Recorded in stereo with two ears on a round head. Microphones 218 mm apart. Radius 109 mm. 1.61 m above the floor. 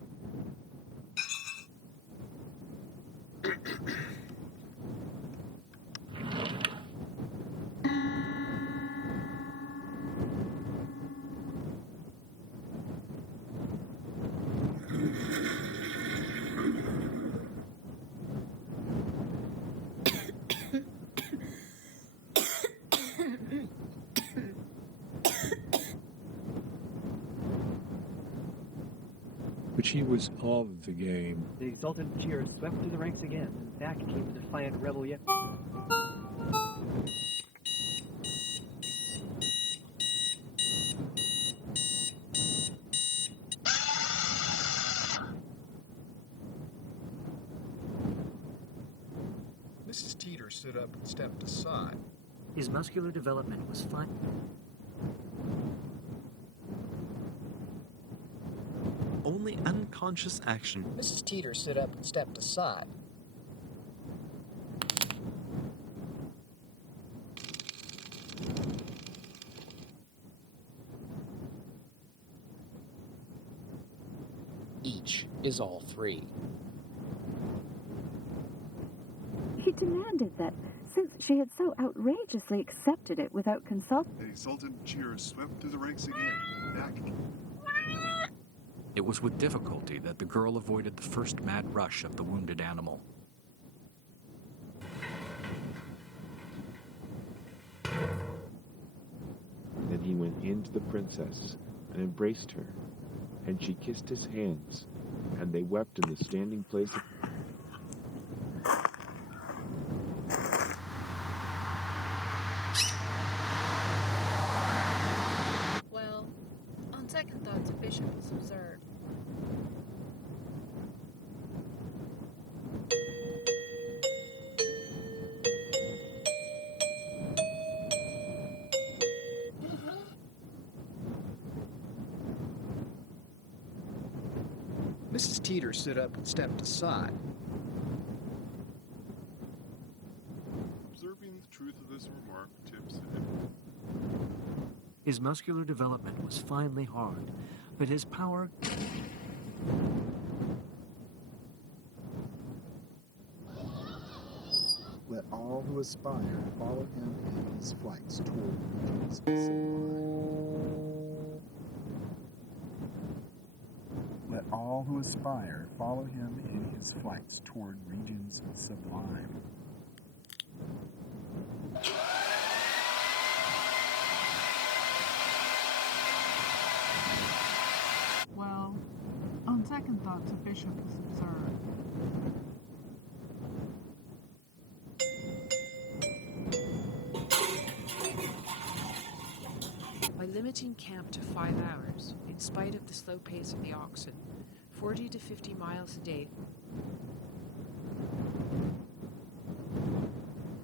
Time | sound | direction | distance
1.2 | dishes clattering | 80° left | ?
3.4 | throat clearing | 50° left (ahead or behind) | ?
6.1 | a drawer | 20° right (ahead or behind) | ?
7.8 | a piano | 45° left (ahead or behind) | ?
14.7 | a toilet flushing | 60° right (ahead or behind) | ?
20.1 | a cough | 50° right (ahead or behind) | ?
29.8 | a man speaking | 45° right (ahead or behind) | ?
31.6 | a man speaking | 5° left (ahead or behind) | ?
35.3 | a ringtone | 5° left (ahead or behind) | ?
37.1 | an alarm clock | 35° left (ahead or behind) | ?
43.6 | a scream | 65° left (ahead or behind) | ?
49.9 | a man speaking | 55° left (ahead or behind) | ?
52.6 | a man speaking | 65° right (ahead or behind) | ?
59.2 | a man speaking | 50° right (ahead or behind) | ?
61.0 | a man speaking | 25° left (ahead or behind) | ?
64.8 | a pop | 25° right (ahead or behind) | ?
67.4 | frying | 70° right (ahead or behind) | ?
74.8 | a man speaking | 20° right (ahead or behind) | ?
79.6 | a woman speaking | 10° left (ahead or behind) | ?
84.2 | a man speaking | 75° left (ahead or behind) | ?
86.1 | a cat meowing | 5° left (ahead or behind) | ?
89.0 | a man speaking | 70° right (ahead or behind) | ?
94.8 | a sliding door | centre (ahead or behind) | ?
99.9 | a man speaking | 5° right (ahead or behind) | ?
106.0 | footsteps | 75° left (ahead or behind) | ?
110.6 | a bird | centre (ahead or behind) | ?
115.9 | a woman speaking | 45° left (ahead or behind) | ?
122.9 | a doorbell | 25° right (ahead or behind) | ?
129.6 | a child speaking | 65° left (ahead or behind) | ?
135.1 | a man speaking | 45° left (ahead or behind) | ?
140.8 | a man speaking | 60° left (ahead or behind) | ?
145.1 | a man speaking | 85° right | ?
148.6 | an explosion | 35° left (ahead or behind) | ?
153.5 | a squeak | 5° right (ahead or behind) | ?
155.1 | a man speaking | 15° right (ahead or behind) | ?
159.3 | a guitar | 30° right (ahead or behind) | ?
164.3 | a man speaking | 10° left (ahead or behind) | ?
170.0 | a pop | 50° left (ahead or behind) | ?
171.8 | a hair dryer | 75° left (ahead or behind) | ?
178.3 | a woman speaking | 85° left | ?
185.0 | a doorbell | 60° right (ahead or behind) | ?
187.1 | dishes clattering | 25° right (ahead or behind) | ?
190.2 | a woman speaking | 60° left (ahead or behind) | ?